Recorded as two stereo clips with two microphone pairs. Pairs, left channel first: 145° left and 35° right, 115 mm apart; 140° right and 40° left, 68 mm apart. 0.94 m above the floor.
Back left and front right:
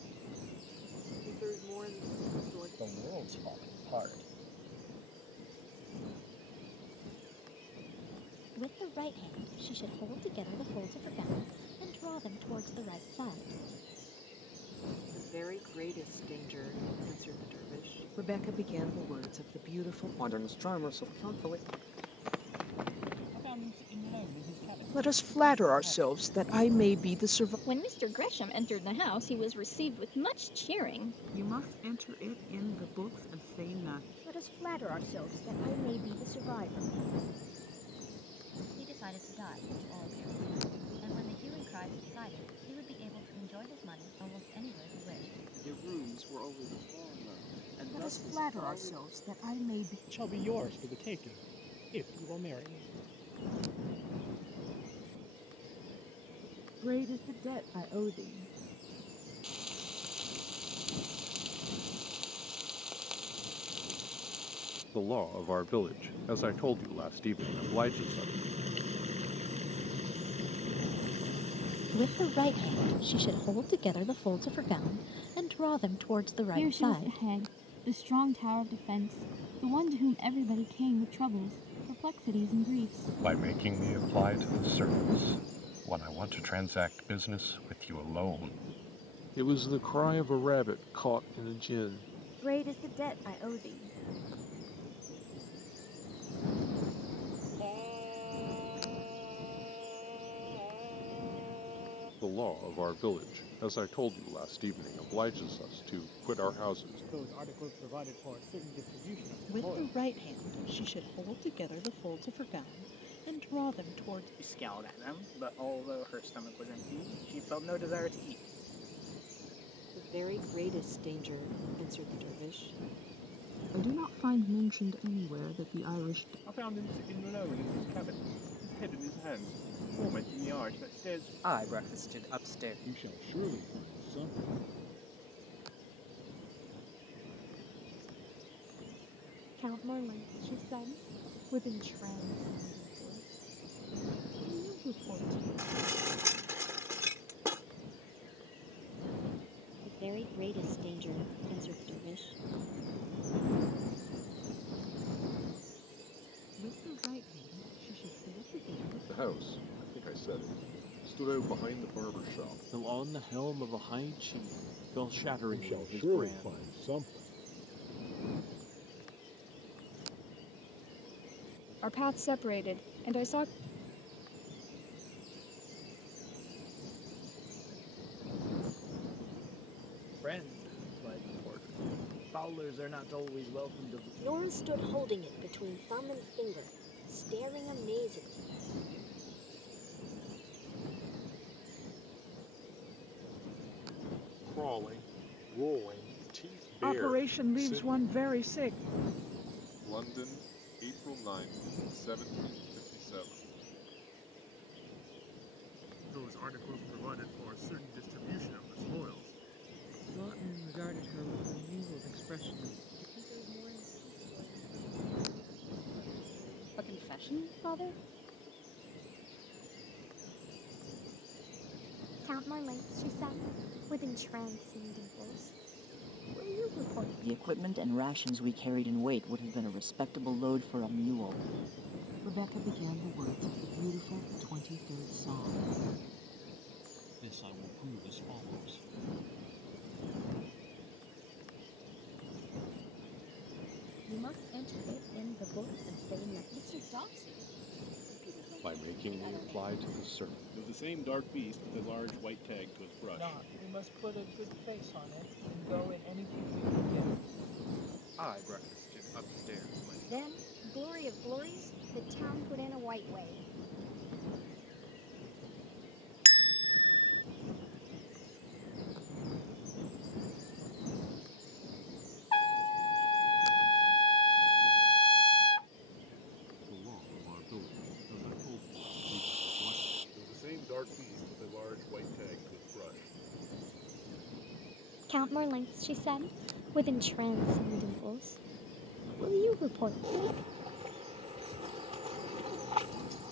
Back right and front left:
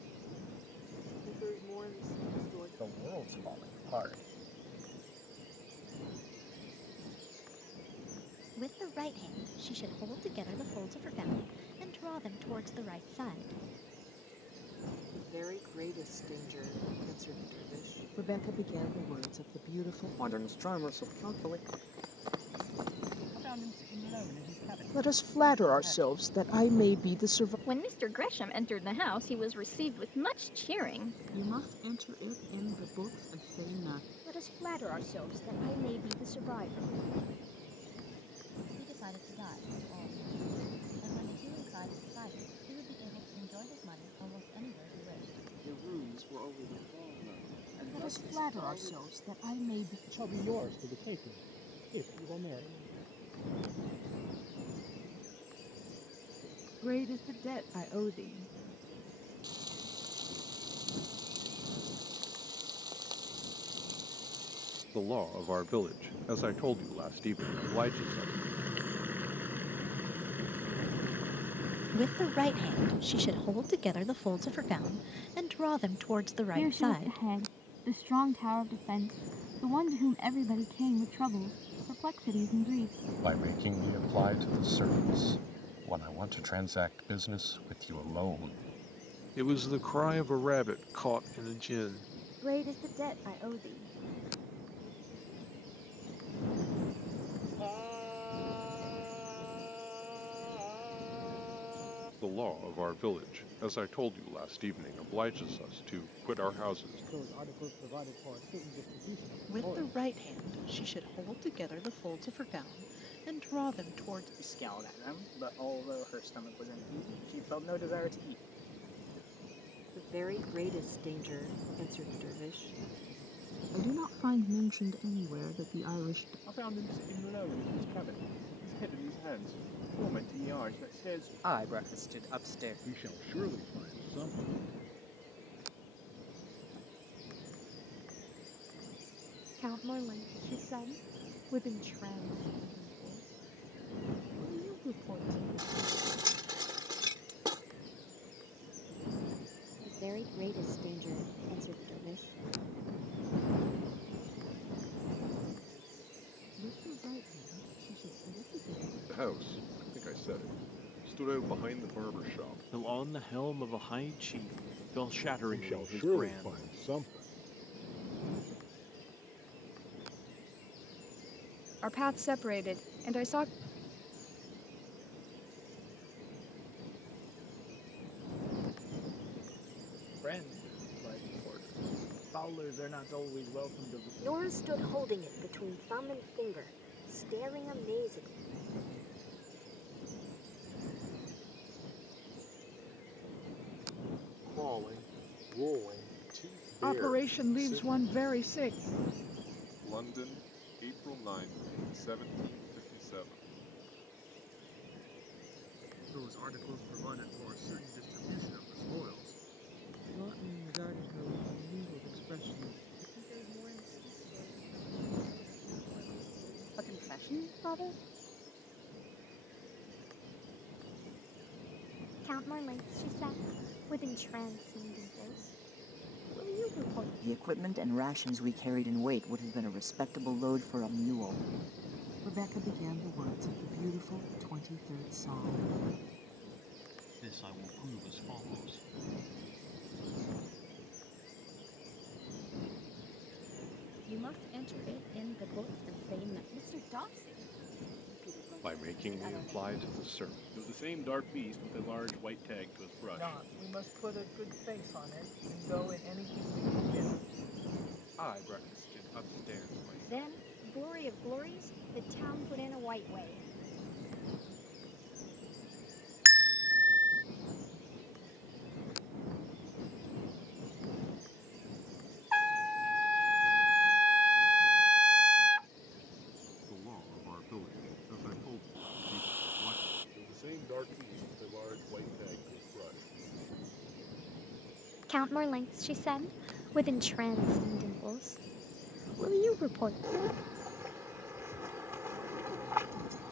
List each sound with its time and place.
1.2 s a woman speaking: 110° right
2.8 s a man speaking: 20° right
8.6 s a woman speaking: 125° left
15.1 s a woman speaking: 75° left
18.2 s a woman speaking: 125° right
20.2 s a man speaking: 170° right
21.7 s running footsteps: 55° left; by 23.2 s 40° left
23.3 s a man speaking: 10° right
24.9 s a woman speaking: 130° right
27.7 s a woman speaking: 155° left
31.3 s a woman speaking: 35° left
34.2 s a woman speaking: straight behind
38.8 s a woman speaking: 45° left
45.6 s a woman speaking: 50° left
47.9 s a woman speaking: 30° left
50.1 s a woman speaking: 55° left
56.8 s a woman speaking: 70° right
59.4 s frying: 50° left
64.9 s a man speaking: 85° left
67.4 s boiling: 20° right
71.9 s a woman speaking: 130° left
76.5 s a woman speaking: 25° right
83.2 s a man speaking: 40° left
89.4 s a man speaking: 135° left
92.4 s a woman speaking: 75° left
97.6 s singing: 30° right
102.2 s a man speaking: 115° left
107.1 s a man speaking: 35° left
109.5 s a woman speaking: 135° left
114.4 s a man speaking: 140° right
120.0 s a woman speaking: 20° right
123.7 s a woman speaking: 20° left
126.5 s a man speaking: 145° right
131.4 s a man speaking: 20° left
132.8 s a man speaking: 25° right
139.6 s a woman speaking: 10° right
145.6 s dishes clattering: 30° left
149.8 s a woman speaking: 5° right
156.6 s a woman speaking: 55° left
159.1 s a man speaking: 105° left
162.7 s a man speaking: 70° right
165.5 s a man speaking: 40° right
171.8 s a woman speaking: 120° left
173.6 s a whoosh: 30° right
180.2 s a man speaking: 120° right
184.2 s a woman speaking: 10° right
194.5 s a man speaking: 50° left
196.8 s a woman speaking: 100° right
199.8 s a man speaking: 165° right
206.1 s a man speaking: 30° left
210.1 s a woman speaking: 50° left
213.2 s a woman speaking: 10° left
216.8 s a woman speaking: 170° right
222.2 s a woman speaking: 95° right
227.2 s a man speaking: 10° left
232.2 s a woman speaking: 5° left
237.2 s a man speaking: 30° right
244.1 s a woman speaking: 125° left
246.5 s a woman speaking: 20° right
248.6 s a man speaking: 30° right
250.6 s a man speaking: 150° left
253.0 s a woman speaking: 15° right
258.2 s a man speaking: 100° right
260.1 s a woman speaking: 95° right
266.2 s a bell: 15° right
272.3 s a trumpet: 115° left
276.7 s a man speaking: 45° right
278.8 s a hiss: 20° right
280.1 s a man speaking: 30° left
285.1 s a woman speaking: 40° right
290.0 s a zipper: 10° right